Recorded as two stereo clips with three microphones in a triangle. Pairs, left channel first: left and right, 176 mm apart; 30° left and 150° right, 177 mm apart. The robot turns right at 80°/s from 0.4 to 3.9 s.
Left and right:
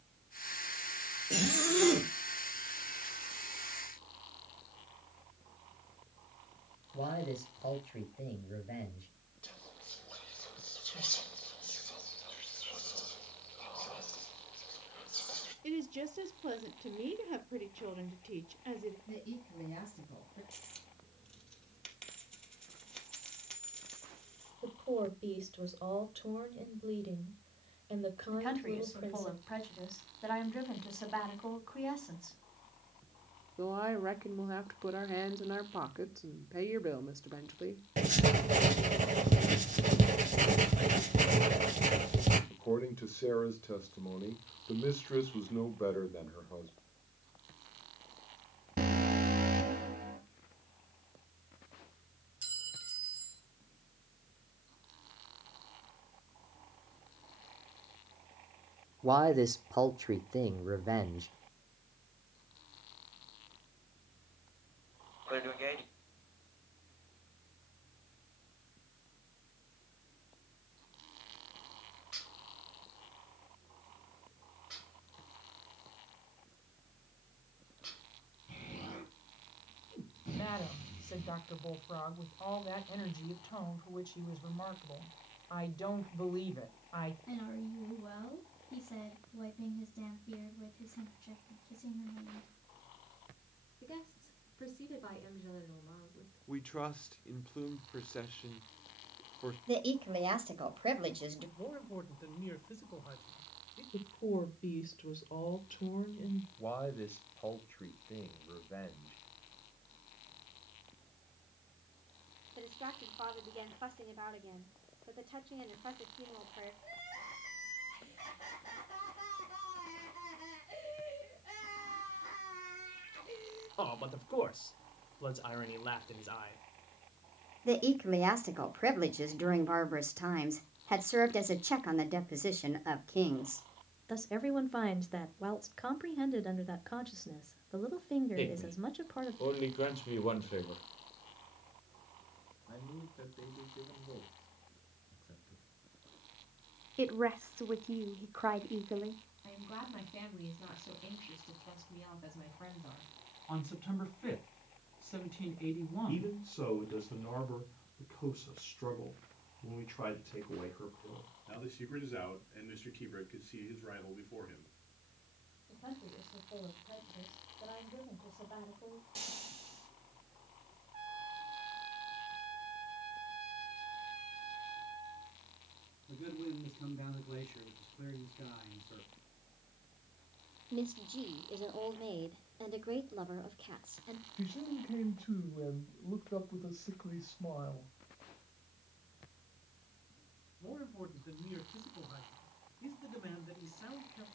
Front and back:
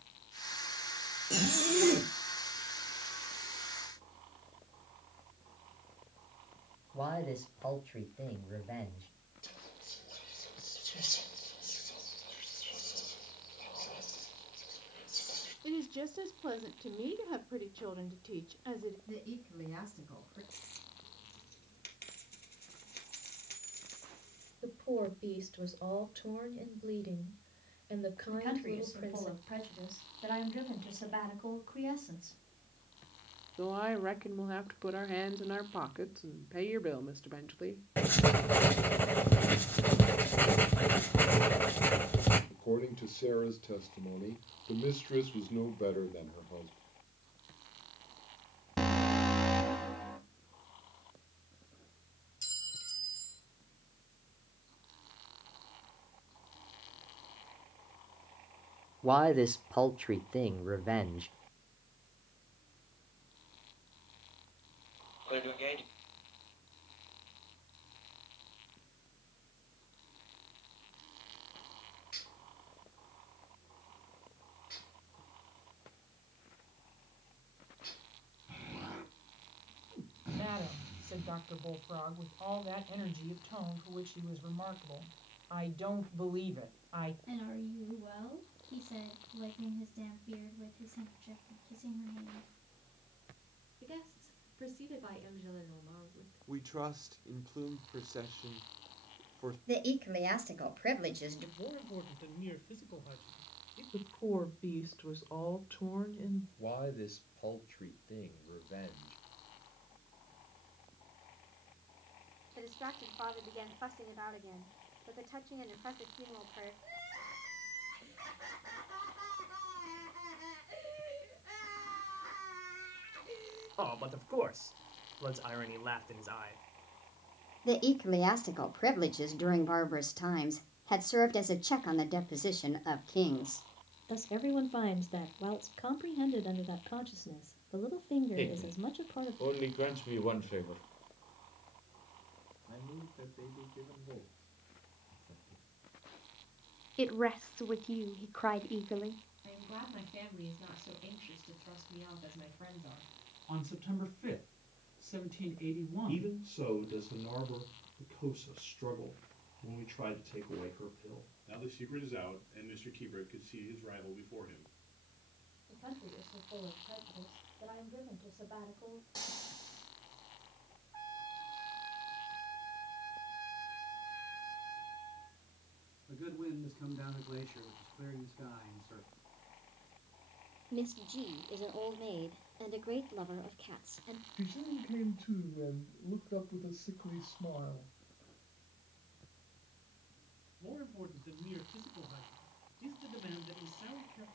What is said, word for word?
Why this paltry thing, revenge? It is just as pleasant to me to have pretty children to teach as it the ecclesiastical. The poor beast was all torn and bleeding, and the kind the country little is so full of prejudice that I am driven to sabbatical quiescence. So I reckon we'll have to put our hands in our pockets and pay your bill, Mister Benchley. According to Sarah's testimony, the mistress was no better than her husband. Why this paltry thing, revenge? What are you doing, Gage? Madam, said Doctor Bullfrog with all that energy of tone for which he was remarkable, I don't believe it. I... And are you well? He said, wiping his damp beard with his handkerchief and kissing her hand. The guests, preceded by M. Gillenormand with... We trust in plumed procession for... The ecclesiastical privileges... More important than mere physical hygiene. The poor beast was all torn in... Why this paltry thing, revenge? The distracted father began fussing about again, with a touching and impressive funeral prayer. Oh, but of course. Blood's irony laughed in his eye. The ecclesiastical privileges during barbarous times had served as a check on the deposition of kings. Thus everyone finds that, whilst comprehended under that consciousness, the little finger Take is me. as much a part of... Only grant me one favor. I move that they be given both. It rests with you, he cried eagerly. I am glad my family is not so anxious to thrust me off as my friends are. On September fifth, seventeen eighty-one. Even so does the Narber Lucosa struggle when we try to take away her pill. Now the secret is out, and Mister Keybright could see his rival before him. The country is so full of prejudice that I am driven to sabbatical. A good wind has come down the glacier, which is clearing the sky in circles. Miss G is an old maid and a great lover of cats. And she soon came to and looked up with a sickly smile. More important than mere physical hygiene is the demand that a sound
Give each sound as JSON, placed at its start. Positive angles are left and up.
{"t": 1.3, "sound": "a zipper", "azimuth_deg": 135, "distance_m": 3.5}
{"t": 6.9, "sound": "a man speaking", "azimuth_deg": 120, "distance_m": 3.0}
{"t": 9.4, "sound": "whispering", "azimuth_deg": 10, "distance_m": 2.5}
{"t": 15.6, "sound": "a woman speaking", "azimuth_deg": -95, "distance_m": 1.1}
{"t": 19.1, "sound": "a woman speaking", "azimuth_deg": 135, "distance_m": 5.0}
{"t": 20.5, "sound": "a dropped coin", "azimuth_deg": 5, "distance_m": 2.5}
{"t": 24.6, "sound": "a woman speaking", "azimuth_deg": -135, "distance_m": 1.9}
{"t": 28.3, "sound": "a woman speaking", "azimuth_deg": 175, "distance_m": 3.0}
{"t": 33.6, "sound": "a woman speaking", "azimuth_deg": -85, "distance_m": 0.9}
{"t": 38.0, "sound": "writing", "azimuth_deg": -50, "distance_m": 1.2}
{"t": 42.5, "sound": "a man speaking", "azimuth_deg": 20, "distance_m": 2.0}
{"t": 48.8, "sound": "an alarm", "azimuth_deg": -60, "distance_m": 1.9}
{"t": 52.4, "sound": "a clink", "azimuth_deg": -5, "distance_m": 2.5}
{"t": 59.0, "sound": "a man speaking", "azimuth_deg": -80, "distance_m": 0.7}
{"t": 65.3, "sound": "a man speaking", "azimuth_deg": -15, "distance_m": 1.9}
{"t": 72.1, "sound": "dishes clattering", "azimuth_deg": 0, "distance_m": 4.0}
{"t": 78.5, "sound": "an explosion", "azimuth_deg": 135, "distance_m": 4.5}
{"t": 80.3, "sound": "a woman speaking", "azimuth_deg": 155, "distance_m": 1.7}
{"t": 87.3, "sound": "a woman speaking", "azimuth_deg": 160, "distance_m": 5.0}
{"t": 93.8, "sound": "a woman speaking", "azimuth_deg": 155, "distance_m": 6.0}
{"t": 96.5, "sound": "a man speaking", "azimuth_deg": 170, "distance_m": 0.9}
{"t": 99.7, "sound": "a woman speaking", "azimuth_deg": -145, "distance_m": 1.6}
{"t": 101.6, "sound": "a man speaking", "azimuth_deg": 20, "distance_m": 1.7}
{"t": 103.9, "sound": "a woman speaking", "azimuth_deg": 105, "distance_m": 1.7}
{"t": 106.6, "sound": "a man speaking", "azimuth_deg": 15, "distance_m": 1.6}
{"t": 112.6, "sound": "a woman speaking", "azimuth_deg": -105, "distance_m": 1.4}
{"t": 116.8, "sound": "crying", "azimuth_deg": 140, "distance_m": 6.0}
{"t": 123.8, "sound": "a man speaking", "azimuth_deg": 140, "distance_m": 1.3}
{"t": 127.7, "sound": "a woman speaking", "azimuth_deg": -25, "distance_m": 0.8}
{"t": 134.1, "sound": "a woman speaking", "azimuth_deg": 5, "distance_m": 0.8}
{"t": 138.4, "sound": "a man speaking", "azimuth_deg": 55, "distance_m": 1.7}
{"t": 142.7, "sound": "a man speaking", "azimuth_deg": 160, "distance_m": 4.5}
{"t": 147.0, "sound": "a woman speaking", "azimuth_deg": -45, "distance_m": 0.8}
{"t": 149.4, "sound": "a woman speaking", "azimuth_deg": 165, "distance_m": 4.0}
{"t": 153.5, "sound": "a man speaking", "azimuth_deg": 170, "distance_m": 5.0}
{"t": 156.1, "sound": "a man speaking", "azimuth_deg": 170, "distance_m": 4.0}
{"t": 161.5, "sound": "a man speaking", "azimuth_deg": 165, "distance_m": 6.0}
{"t": 165.7, "sound": "a woman speaking", "azimuth_deg": 150, "distance_m": 2.5}
{"t": 169.2, "sound": "frying", "azimuth_deg": -35, "distance_m": 2.5}
{"t": 170.9, "sound": "a trumpet", "azimuth_deg": -40, "distance_m": 3.0}
{"t": 176.1, "sound": "a man speaking", "azimuth_deg": 140, "distance_m": 5.0}
{"t": 180.7, "sound": "a woman speaking", "azimuth_deg": -125, "distance_m": 1.1}
{"t": 184.4, "sound": "a man speaking", "azimuth_deg": 25, "distance_m": 1.8}
{"t": 190.6, "sound": "a man speaking", "azimuth_deg": 165, "distance_m": 4.0}